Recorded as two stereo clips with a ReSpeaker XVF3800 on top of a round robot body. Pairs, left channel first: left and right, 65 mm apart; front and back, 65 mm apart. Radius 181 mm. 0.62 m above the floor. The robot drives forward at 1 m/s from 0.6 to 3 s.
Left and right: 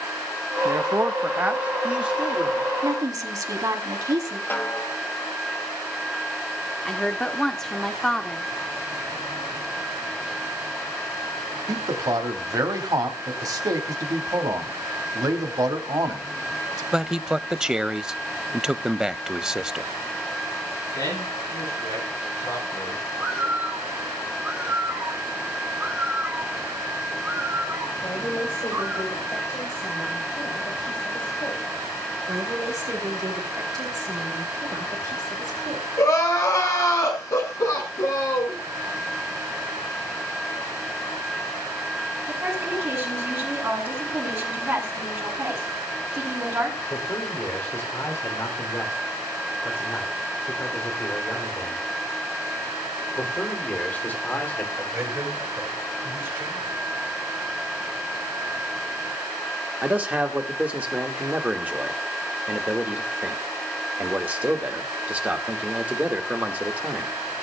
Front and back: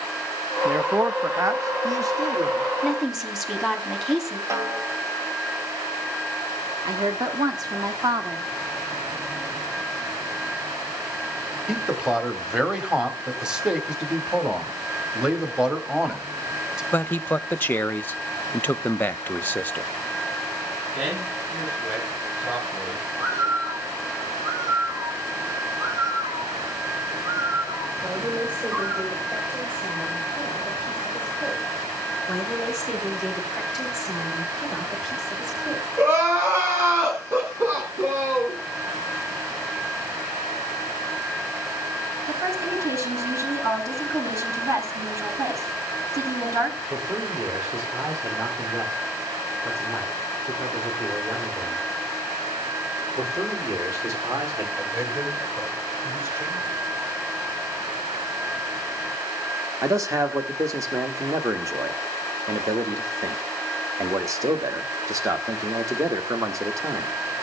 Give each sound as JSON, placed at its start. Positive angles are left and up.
{"t": 0.7, "sound": "a man speaking", "azimuth_deg": -110, "distance_m": 0.8}
{"t": 2.8, "sound": "a woman speaking", "azimuth_deg": -90, "distance_m": 2.5}
{"t": 4.5, "sound": "a snare drum", "azimuth_deg": 140, "distance_m": 1.7}
{"t": 6.8, "sound": "a woman speaking", "azimuth_deg": 170, "distance_m": 1.4}
{"t": 11.7, "sound": "a man speaking", "azimuth_deg": -100, "distance_m": 2.0}
{"t": 16.9, "sound": "a man speaking", "azimuth_deg": -25, "distance_m": 0.6}
{"t": 20.9, "sound": "a man speaking", "azimuth_deg": 115, "distance_m": 9.5}
{"t": 23.1, "sound": "a bird", "azimuth_deg": -150, "distance_m": 3.0}
{"t": 28.0, "sound": "a woman speaking", "azimuth_deg": 125, "distance_m": 3.5}
{"t": 32.3, "sound": "a woman speaking", "azimuth_deg": -95, "distance_m": 4.0}
{"t": 36.0, "sound": "crying", "azimuth_deg": 125, "distance_m": 2.0}
{"t": 42.3, "sound": "a woman speaking", "azimuth_deg": -150, "distance_m": 8.0}
{"t": 46.9, "sound": "a man speaking", "azimuth_deg": 140, "distance_m": 2.5}
{"t": 53.1, "sound": "a man speaking", "azimuth_deg": 150, "distance_m": 3.0}
{"t": 54.8, "sound": "a man speaking", "azimuth_deg": -135, "distance_m": 6.0}
{"t": 59.8, "sound": "a man speaking", "azimuth_deg": -155, "distance_m": 1.6}